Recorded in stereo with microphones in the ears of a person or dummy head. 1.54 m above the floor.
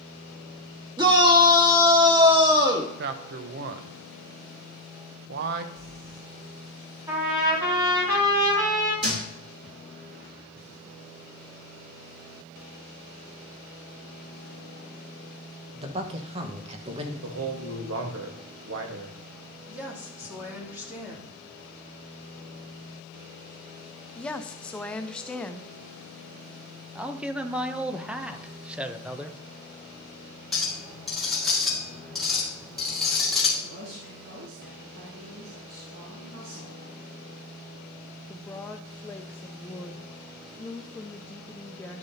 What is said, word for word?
Goal! Chapter one. Why? The bucket hung at the window. The hole grew longer, wider. Yes, so I understand. Yes, so I understand. I'll give him my old hat, said another. The broad flakes of wood flew from the deepening gash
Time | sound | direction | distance
1.0 | a shout | 20° right (ahead or behind) | 1.4 m
3.0 | a man speaking | 60° right (ahead or behind) | 0.8 m
5.8 | crumpling | 5° left (ahead or behind) | 3 m
7.1 | a trumpet | 25° right (ahead or behind) | 4.5 m
9.0 | a thud | 30° right (ahead or behind) | 5 m
15.7 | a man speaking | 35° right (ahead or behind) | 1.3 m
17.2 | a man speaking | 75° right (ahead or behind) | 1.4 m
19.7 | a woman speaking | 10° right (ahead or behind) | 2.5 m
24.1 | a woman speaking | 5° left (ahead or behind) | 0.6 m
26.9 | a man speaking | 5° right (ahead or behind) | 0.7 m
30.5 | a clink | centre (ahead or behind) | 1.9 m
33.6 | a woman speaking | 80° right | 3 m
38.3 | a woman speaking | 5° left (ahead or behind) | 0.6 m